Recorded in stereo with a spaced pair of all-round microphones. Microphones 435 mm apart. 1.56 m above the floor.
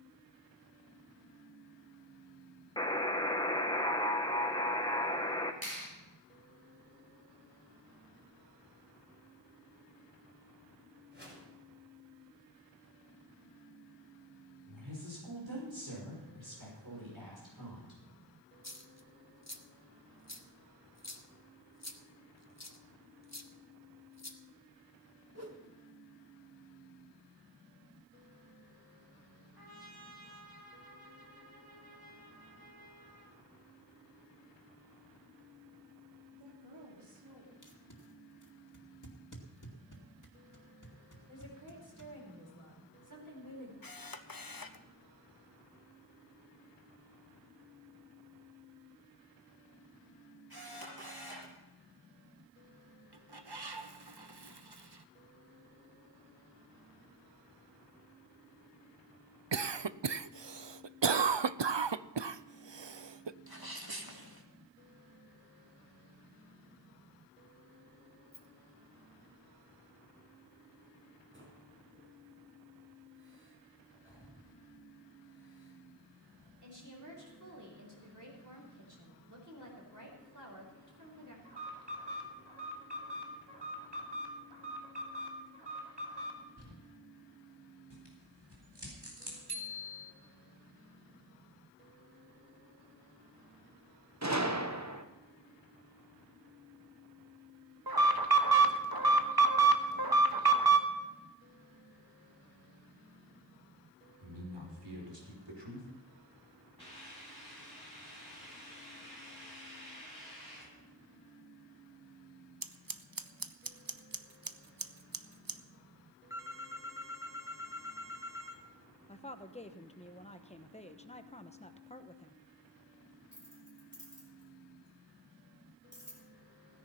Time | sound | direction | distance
2.8 | a buzzer | 10° left (ahead or behind) | 1.1 m
5.6 | a clap | 60° right (ahead or behind) | 6 m
11.1 | a whoosh | 25° right (ahead or behind) | 5.5 m
14.7 | a woman speaking | 55° right (ahead or behind) | 6 m
18.6 | a dropped coin | 40° left (ahead or behind) | 1.2 m
25.4 | a whoosh | 35° right (ahead or behind) | 1.7 m
29.6 | a trumpet | 60° right (ahead or behind) | 4.5 m
36.3 | a woman speaking | 70° right (ahead or behind) | 3.5 m
37.6 | tape being pulled | 45° left (ahead or behind) | 2.5 m
41.3 | a woman speaking | 45° right (ahead or behind) | 5 m
43.8 | a camera shutter | 55° left (ahead or behind) | 0.9 m
50.5 | a camera shutter | 60° right (ahead or behind) | 6 m
53.1 | a bird | 65° right (ahead or behind) | 0.9 m
59.5 | a cough | 85° right | 0.6 m
63.5 | a sneeze | 60° right (ahead or behind) | 2 m
68.3 | a rattle | 20° left (ahead or behind) | 1.0 m
71.3 | breathing | 30° right (ahead or behind) | 4.5 m
76.6 | a woman speaking | 45° right (ahead or behind) | 5 m
81.5 | an alarm | 75° right (ahead or behind) | 2.5 m
86.6 | crumpling | 35° right (ahead or behind) | 6 m
87.9 | tearing paper | 70° right (ahead or behind) | 4 m
89.5 | a bicycle bell | 65° right (ahead or behind) | 2.5 m
94.2 | a gunshot | 40° right (ahead or behind) | 1.1 m
97.9 | an alarm | 55° right (ahead or behind) | 1.2 m
104.2 | a man speaking | 75° right (ahead or behind) | 5.5 m
106.8 | a hiss | 65° right (ahead or behind) | 7.5 m
112.6 | scissors | 55° right (ahead or behind) | 0.7 m
116.3 | a phone ringing | 10° right (ahead or behind) | 1.5 m
119.1 | a woman speaking | 15° left (ahead or behind) | 1.0 m
123.3 | keys jangling | 25° right (ahead or behind) | 4.5 m